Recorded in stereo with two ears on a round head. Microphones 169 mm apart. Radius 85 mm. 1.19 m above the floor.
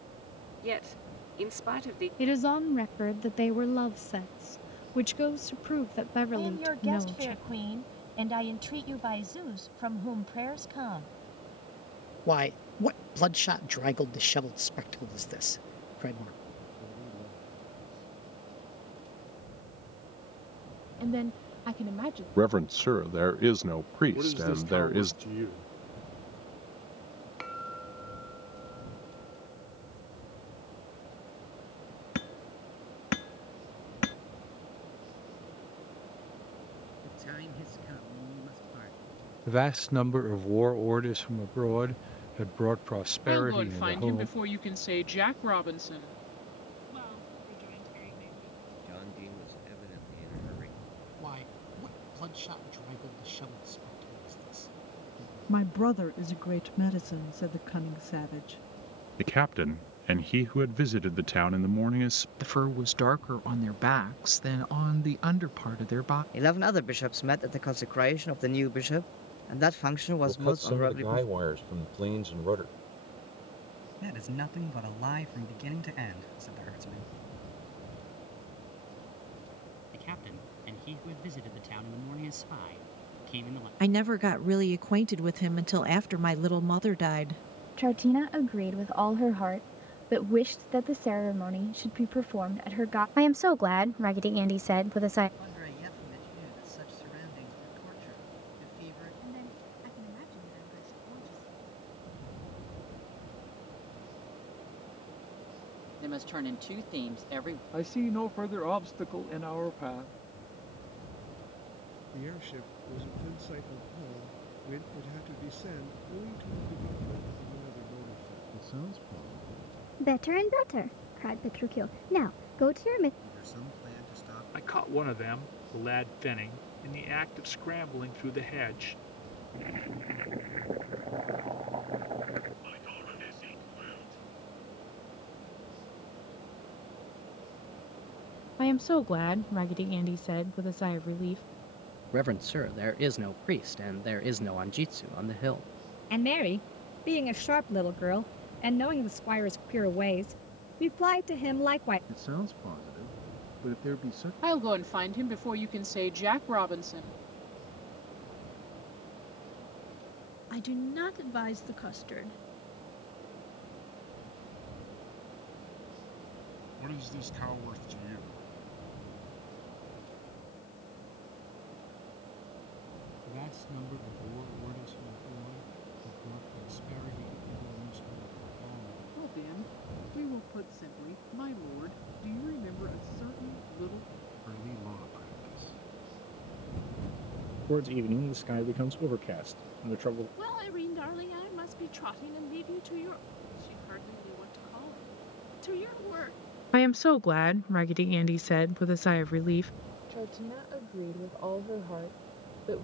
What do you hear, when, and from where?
0.6 s a woman speaking: 60° right (ahead or behind)
2.2 s a woman speaking: 35° left (ahead or behind)
6.3 s a woman speaking: 25° right (ahead or behind)
12.3 s a man speaking: 45° left (ahead or behind)
16.8 s a man speaking: 25° right (ahead or behind)
21.0 s a woman speaking: 25° right (ahead or behind)
22.4 s a man speaking: 20° right (ahead or behind)
24.1 s a man speaking: 85° right
27.4 s a clink: centre (ahead or behind)
32.1 s hammering: 80° left
37.0 s a man speaking: 45° right (ahead or behind)
39.5 s a man speaking: 5° right (ahead or behind)
43.3 s a woman speaking: 65° left (ahead or behind)
46.9 s a woman speaking: 35° right (ahead or behind)
48.9 s a man speaking: 10° right (ahead or behind)
51.2 s a man speaking: 30° right (ahead or behind)
55.5 s a woman speaking: 75° left (ahead or behind)
59.2 s a man speaking: 60° right (ahead or behind)
62.4 s a woman speaking: 70° right (ahead or behind)
66.3 s a man speaking: 55° left (ahead or behind)
70.2 s a man speaking: 30° right (ahead or behind)
74.0 s a man speaking: 50° right (ahead or behind)
79.9 s a man speaking: 40° right (ahead or behind)
83.8 s a woman speaking: 50° right (ahead or behind)
87.8 s a woman speaking: 10° right (ahead or behind)
93.2 s a woman speaking: 15° right (ahead or behind)
95.4 s a man speaking: 80° right
99.2 s a woman speaking: 65° right (ahead or behind)
106.0 s a woman speaking: 25° right (ahead or behind)
107.7 s a man speaking: centre (ahead or behind)
112.1 s a man speaking: 35° right (ahead or behind)
118.5 s a man speaking: 25° right (ahead or behind)
120.0 s a woman speaking: 45° left (ahead or behind)
123.2 s a man speaking: 65° right (ahead or behind)
124.5 s a man speaking: 60° left (ahead or behind)
129.5 s boiling: 30° right (ahead or behind)
132.6 s whispering: 50° right (ahead or behind)
138.6 s a woman speaking: 25° left (ahead or behind)
142.1 s a man speaking: 55° right (ahead or behind)
146.1 s a woman speaking: 40° left (ahead or behind)
152.1 s a man speaking: 75° right (ahead or behind)
154.4 s a woman speaking: 20° right (ahead or behind)
160.5 s a woman speaking: 60° left (ahead or behind)
166.8 s a man speaking: 75° right (ahead or behind)
173.3 s a man speaking: 35° right (ahead or behind)
179.2 s a woman speaking: 80° left
184.4 s a man speaking: 10° right (ahead or behind)
187.7 s a man speaking: 35° right (ahead or behind)
190.4 s a woman speaking: 85° left
196.7 s a woman speaking: 60° left (ahead or behind)
200.1 s a woman speaking: 25° right (ahead or behind)